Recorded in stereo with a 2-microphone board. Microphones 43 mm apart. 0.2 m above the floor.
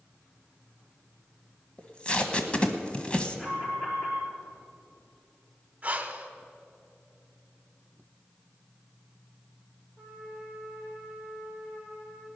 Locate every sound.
1.8 s tape being pulled: 25° left (ahead or behind), 1.1 m
3.4 s an alarm: 15° left (ahead or behind), 3 m
5.8 s breathing: 35° right (ahead or behind), 1.1 m
10.0 s a trumpet: 45° left (ahead or behind), 6 m